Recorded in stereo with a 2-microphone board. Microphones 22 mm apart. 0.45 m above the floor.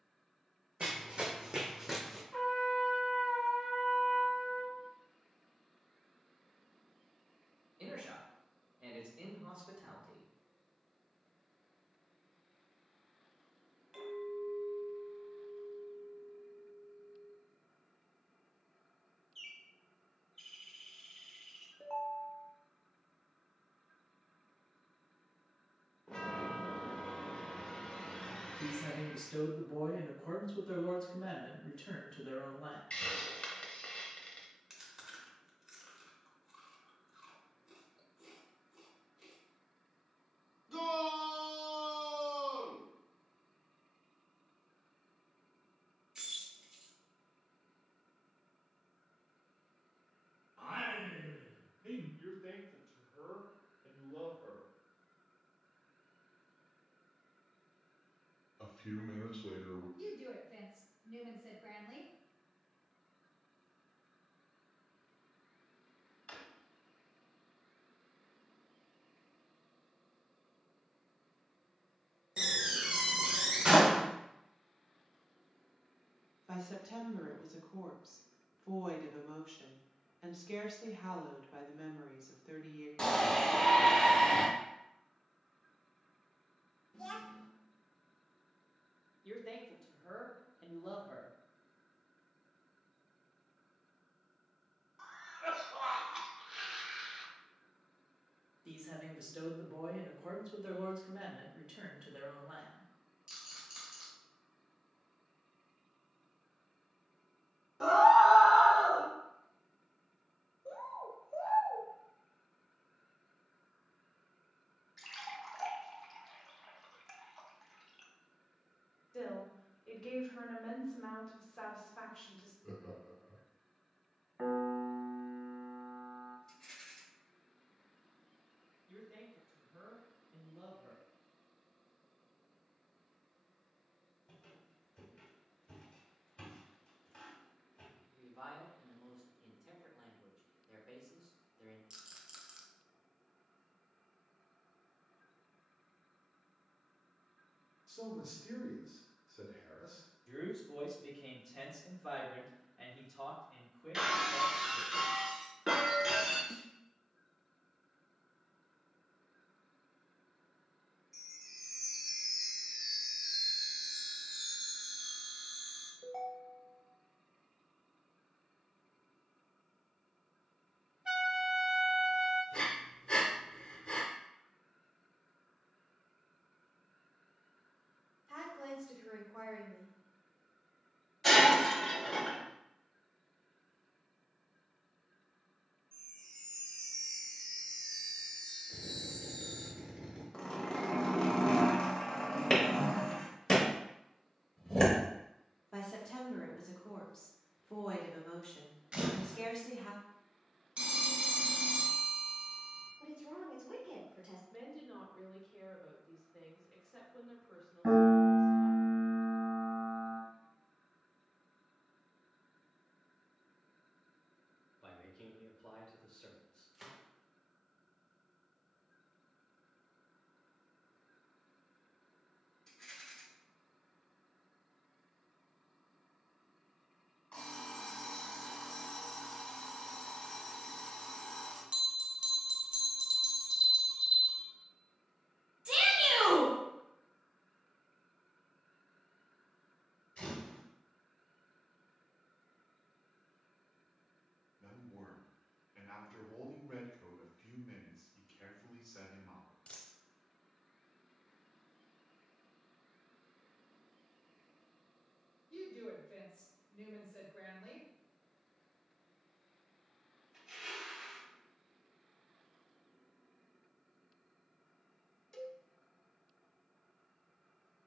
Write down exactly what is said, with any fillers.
Intershop, and it's in hospitality. These, having bestowed the boy in accordance with their lord's commandment, returned to their own land. Goal! Hayden, you're thankful to her and you love her. A few minutes later... You do it, Vince, Newman said grandly. By September it was a corpse, void of emotion, and scarcely hallowed by the memories of thirty years. You're thankful to her, and you love her. These, having bestowed the boy in accordance with their lord's commandment, returned to their own land. Still, it gave her an immense amount of satisfaction to... You're thankful to her, and you love her. Revile in the most intemperate language their bases, their... In So mysterious, said Harris. Drew's voice became tense and vibrant, and he talked in quick, sharp whispers. Pat glanced at her inquiringly. By September it was a corpse, void of emotion, and scarcely ha- But it's wrong, it's wicked, protest- Men did not really care about these things, except when their personal security was threatened. By making me apply to the servants. Then worked, and after holding Redcoat a few minutes, he carefully set him up. You do it, Vince, Newman said grandly.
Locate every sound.
0.8 s running footsteps: 70° right (ahead or behind), 1.2 m; by 2.2 s 5° right (ahead or behind), 1.1 m
2.3 s a trumpet: 10° left (ahead or behind), 0.9 m
7.8 s a man speaking: 60° right (ahead or behind), 1.4 m
13.9 s a clink: 25° right (ahead or behind), 1.8 m
19.4 s a bird: 15° left (ahead or behind), 0.8 m
21.8 s a ringtone: 45° left (ahead or behind), 0.6 m
26.1 s a chime: 45° left (ahead or behind), 0.7 m
28.6 s a man speaking: 35° left (ahead or behind), 1.9 m
32.9 s a hiss: 80° left, 0.8 m
34.7 s chewing: 15° right (ahead or behind), 0.9 m
40.7 s a shout: 15° right (ahead or behind), 1.6 m
46.1 s keys jangling: 25° right (ahead or behind), 0.8 m
50.6 s singing: 45° right (ahead or behind), 1.2 m
52.2 s a man speaking: 10° left (ahead or behind), 1.6 m
58.6 s a man speaking: 30° left (ahead or behind), 0.9 m
60.0 s a woman speaking: 20° right (ahead or behind), 1.1 m
66.3 s a drawer: 70° left (ahead or behind), 0.6 m
72.4 s a door slam: 45° right (ahead or behind), 0.8 m
73.7 s a thud: 70° left (ahead or behind), 0.8 m
76.5 s a woman speaking: 15° right (ahead or behind), 0.8 m
83.0 s a shout: 40° left (ahead or behind), 1.1 m
86.9 s a child speaking: 35° left (ahead or behind), 0.6 m
89.2 s a man speaking: 25° left (ahead or behind), 0.7 m
95.0 s a cough: 20° right (ahead or behind), 0.7 m
98.7 s a man speaking: 40° right (ahead or behind), 1.1 m
103.3 s a rattle: 35° right (ahead or behind), 1.5 m
107.8 s a scream: 20° right (ahead or behind), 1.3 m
110.7 s a bird: 75° left (ahead or behind), 0.7 m
115.0 s a splash: 5° left (ahead or behind), 0.6 m
119.1 s a woman speaking: 30° left (ahead or behind), 1.2 m
122.6 s laughter: 20° left (ahead or behind), 0.8 m
124.4 s a piano: 75° right (ahead or behind), 0.5 m
126.5 s a rattle: 25° left (ahead or behind), 1.2 m
128.9 s a man speaking: 40° right (ahead or behind), 1.9 m
134.3 s a squeak: 50° left (ahead or behind), 1.6 m
138.1 s a man speaking: 15° right (ahead or behind), 1.2 m
141.9 s a rattle: 35° right (ahead or behind), 0.5 m
147.9 s a man speaking: 15° right (ahead or behind), 0.9 m
150.3 s a man speaking: 5° left (ahead or behind), 1.0 m
153.9 s breaking glass: 25° right (ahead or behind), 1.0 m
156.5 s a snare drum: 35° right (ahead or behind), 0.7 m
161.1 s a chime: 10° right (ahead or behind), 0.7 m
166.0 s a ringtone: 10° left (ahead or behind), 0.6 m
171.1 s a trumpet: 30° right (ahead or behind), 0.7 m
172.5 s breathing: 45° left (ahead or behind), 0.6 m
178.3 s a woman speaking: 20° right (ahead or behind), 1.5 m
181.2 s breaking glass: 10° left (ahead or behind), 1.0 m
185.9 s a chime: 40° left (ahead or behind), 1.1 m
188.7 s a drill: 60° right (ahead or behind), 1.5 m
190.3 s a zipper: 45° left (ahead or behind), 1.0 m
192.5 s a clap: 25° left (ahead or behind), 1.2 m
195.7 s a woman speaking: 20° left (ahead or behind), 0.9 m
198.9 s a camera shutter: 60° right (ahead or behind), 0.7 m
200.8 s a phone ringing: 60° right (ahead or behind), 0.9 m
203.0 s a woman speaking: 55° right (ahead or behind), 1.3 m
204.5 s a woman speaking: 20° left (ahead or behind), 1.0 m
207.8 s a piano: 80° right, 1.8 m
214.8 s a man speaking: 45° left (ahead or behind), 1.2 m
216.8 s a gunshot: centre (ahead or behind), 0.7 m
222.7 s a rattle: 25° left (ahead or behind), 1.1 m
227.3 s an alarm clock: 75° left (ahead or behind), 1.4 m
231.7 s a bell: 50° right (ahead or behind), 0.7 m
235.7 s a shout: 50° right (ahead or behind), 1.5 m
240.2 s a camera shutter: 65° left (ahead or behind), 1.6 m
244.6 s a man speaking: 5° left (ahead or behind), 1.5 m
249.7 s a dropped coin: 70° left (ahead or behind), 0.7 m
255.5 s a woman speaking: 30° left (ahead or behind), 1.1 m
260.3 s crushing: 25° right (ahead or behind), 2.0 m
265.3 s a cowbell: 25° left (ahead or behind), 0.6 m